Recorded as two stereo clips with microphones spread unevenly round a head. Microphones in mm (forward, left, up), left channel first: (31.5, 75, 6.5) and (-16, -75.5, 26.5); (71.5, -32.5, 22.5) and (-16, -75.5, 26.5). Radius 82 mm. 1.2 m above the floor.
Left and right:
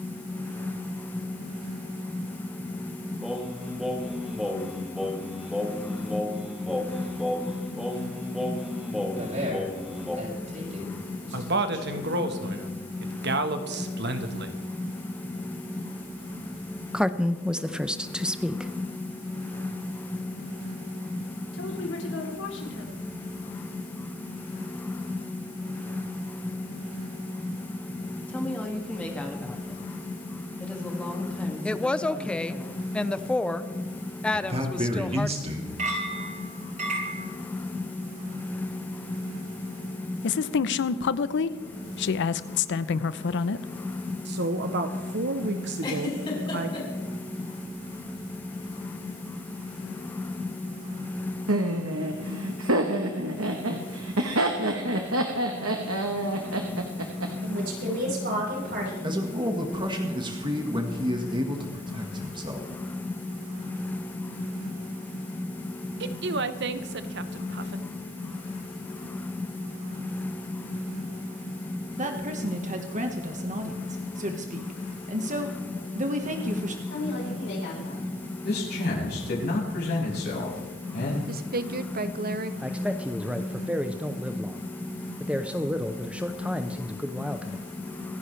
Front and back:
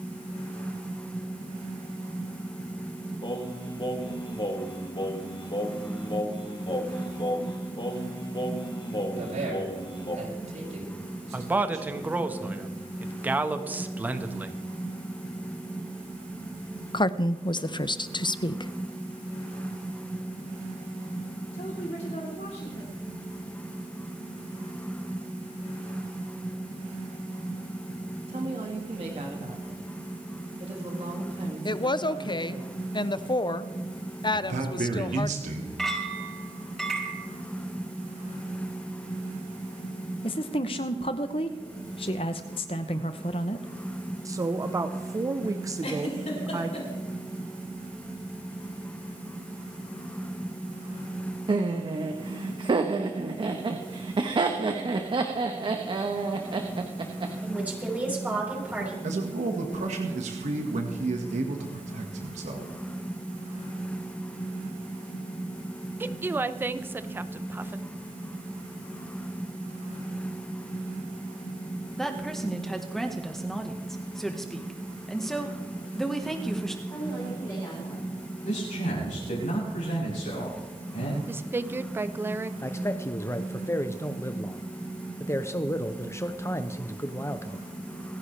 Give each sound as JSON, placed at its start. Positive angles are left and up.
{"t": 3.2, "sound": "singing", "azimuth_deg": -20, "distance_m": 1.5}
{"t": 9.2, "sound": "a man speaking", "azimuth_deg": -155, "distance_m": 7.0}
{"t": 11.3, "sound": "a man speaking", "azimuth_deg": -80, "distance_m": 1.5}
{"t": 16.9, "sound": "a woman speaking", "azimuth_deg": -20, "distance_m": 0.7}
{"t": 21.5, "sound": "a woman speaking", "azimuth_deg": 70, "distance_m": 3.5}
{"t": 28.3, "sound": "a woman speaking", "azimuth_deg": 155, "distance_m": 2.0}
{"t": 31.6, "sound": "a woman speaking", "azimuth_deg": -5, "distance_m": 0.7}
{"t": 34.3, "sound": "a man speaking", "azimuth_deg": -165, "distance_m": 2.0}
{"t": 35.8, "sound": "a clink", "azimuth_deg": -65, "distance_m": 5.5}
{"t": 40.2, "sound": "a woman speaking", "azimuth_deg": 75, "distance_m": 0.8}
{"t": 44.2, "sound": "a woman speaking", "azimuth_deg": -95, "distance_m": 0.9}
{"t": 45.8, "sound": "a giggle", "azimuth_deg": 10, "distance_m": 6.5}
{"t": 51.5, "sound": "laughter", "azimuth_deg": -110, "distance_m": 1.3}
{"t": 57.4, "sound": "a woman speaking", "azimuth_deg": -80, "distance_m": 5.5}
{"t": 59.0, "sound": "a man speaking", "azimuth_deg": -175, "distance_m": 1.7}
{"t": 66.0, "sound": "a woman speaking", "azimuth_deg": -80, "distance_m": 0.7}
{"t": 72.0, "sound": "a woman speaking", "azimuth_deg": -60, "distance_m": 1.5}
{"t": 76.9, "sound": "a woman speaking", "azimuth_deg": 95, "distance_m": 4.5}
{"t": 78.4, "sound": "a man speaking", "azimuth_deg": 40, "distance_m": 6.5}
{"t": 81.3, "sound": "a woman speaking", "azimuth_deg": -85, "distance_m": 0.7}
{"t": 82.6, "sound": "a man speaking", "azimuth_deg": -20, "distance_m": 0.7}